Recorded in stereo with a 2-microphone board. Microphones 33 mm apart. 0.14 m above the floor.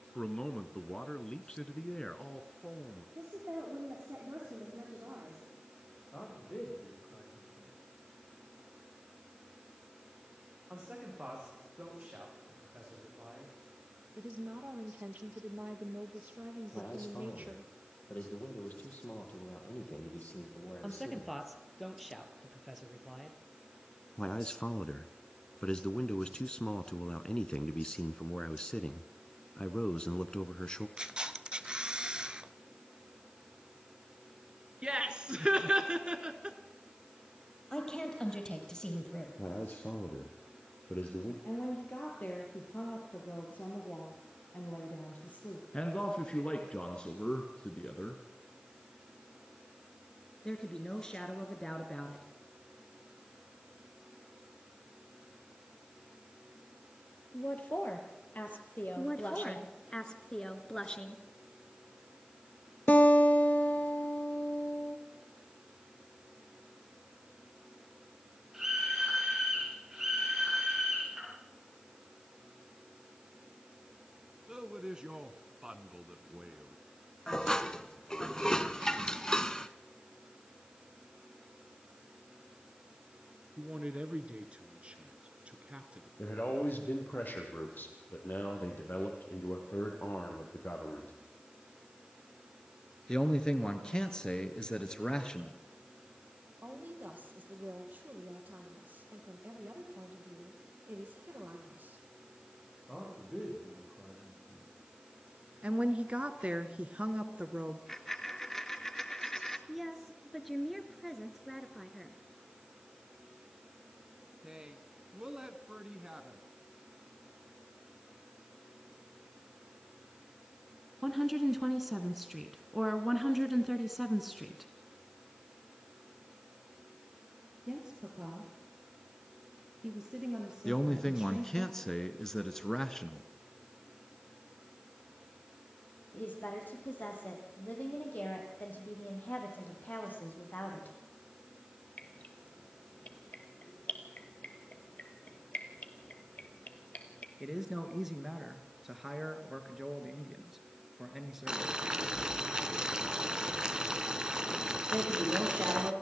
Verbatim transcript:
For a moment, the water leaps into the air, all foam. This is that wind that set your team as much as ours. God forbid, cried Michelle. On second thoughts, don't shout, the professor replied. It is not our intention to deny the noble strivings of human nature. But as the window was too small to allow anything to be seen from where I was sitting. On second thoughts, don't shout, the professor replied. My eyes followed her, but as the window was too small to allow anything to be seen from where I was sitting, I rose and looked over her shoulder. Yes! I can't undertake to see you through. My eyes followed her, but as the window... And when he got there, he hung up the robes on the wall and lay down to sleep. Hand off if you like, John Silver, said the other. There could be no shadow of a doubt about it. What for? Asked Theo, what blushing. What for? Asked Theo, blushing. So what is your bundle that wails? He wanted every day to enchant, to captivate. There had always been pressure groups, but now they developed into a third arm of the government. The only thing one can't say is that it's rational. Only thus is the will truly autonomous, and from every other point of view, it is heteronomous. God forbid, cried Anthony. And when he got there, he hung up the robe. Yes, but your mere presence gratified her. Hey, we'll let Bertie have him. one hundred twenty-seventh Street, or one hundred thirty-seventh Street. Yes, Papa. He was sitting on a sofa. The only thing one can't say is that it's rational. It is better to possess it, living in a garret, than to be the inhabitant of palaces without it. It is no easy matter to hire or cajole the Indians for any service. There can be no shadow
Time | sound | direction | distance
0.1 | a man speaking | 25° left (ahead or behind) | 1.6 m
3.1 | a woman speaking | 75° right (ahead or behind) | 8 m
6.1 | a man speaking | 50° left (ahead or behind) | 8 m
10.7 | a man speaking | 35° right (ahead or behind) | 9.5 m
14.2 | a woman speaking | 60° right (ahead or behind) | 2.5 m
16.7 | a man speaking | 60° left (ahead or behind) | 5.5 m
20.8 | a man speaking | centre (ahead or behind) | 3 m
24.2 | a man speaking | 30° left (ahead or behind) | 1.2 m
31.0 | a camera shutter | 30° right (ahead or behind) | 0.7 m
34.8 | laughter | 30° right (ahead or behind) | 1.8 m
37.7 | a woman speaking | 25° left (ahead or behind) | 3.5 m
39.4 | a man speaking | 55° left (ahead or behind) | 3 m
41.4 | a woman speaking | 55° left (ahead or behind) | 4 m
45.7 | a man speaking | 30° left (ahead or behind) | 2 m
50.5 | a man speaking | 25° left (ahead or behind) | 2 m
57.3 | a woman speaking | 65° left (ahead or behind) | 3.5 m
59.0 | a woman speaking | 25° left (ahead or behind) | 2.5 m
62.9 | a guitar | 60° left (ahead or behind) | 1.8 m
68.5 | a scream | 10° right (ahead or behind) | 10 m
74.5 | a man speaking | 20° right (ahead or behind) | 1.2 m
77.3 | dishes clattering | 25° left (ahead or behind) | 1.0 m
83.6 | a man speaking | 35° right (ahead or behind) | 2 m
86.2 | a man speaking | 75° left (ahead or behind) | 5 m
93.1 | a man speaking | 25° left (ahead or behind) | 2 m
96.6 | a woman speaking | 70° right (ahead or behind) | 4.5 m
102.9 | a man speaking | 5° left (ahead or behind) | 7.5 m
105.6 | a woman speaking | 40° right (ahead or behind) | 1.7 m
107.9 | a dropped coin | 15° left (ahead or behind) | 1.2 m
109.7 | a woman speaking | centre (ahead or behind) | 2 m
114.4 | a woman speaking | 25° right (ahead or behind) | 1.8 m
121.0 | a woman speaking | 5° right (ahead or behind) | 1.5 m
127.7 | a woman speaking | 25° right (ahead or behind) | 3 m
130.7 | a man speaking | 15° left (ahead or behind) | 1.4 m
136.1 | a woman speaking | 70° left (ahead or behind) | 6 m
142.0 | dripping | 50° left (ahead or behind) | 2.5 m
147.4 | a man speaking | 10° right (ahead or behind) | 2 m
151.5 | boiling | 25° right (ahead or behind) | 1.0 m
154.9 | a man speaking | 45° right (ahead or behind) | 8.5 m